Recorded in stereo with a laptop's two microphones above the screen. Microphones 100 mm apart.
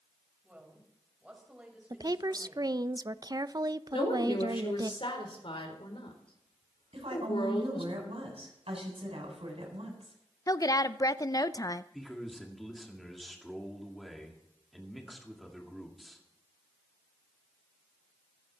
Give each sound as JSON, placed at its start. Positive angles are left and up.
{"t": 0.4, "sound": "a woman speaking", "side_deg": -10, "distance_m": 6.0}
{"t": 1.9, "sound": "a woman speaking", "side_deg": -40, "distance_m": 0.6}
{"t": 3.9, "sound": "a woman speaking", "side_deg": 65, "distance_m": 4.0}
{"t": 6.9, "sound": "a woman speaking", "side_deg": -85, "distance_m": 8.0}
{"t": 10.5, "sound": "a woman speaking", "side_deg": 35, "distance_m": 0.6}
{"t": 11.9, "sound": "a man speaking", "side_deg": 0, "distance_m": 2.0}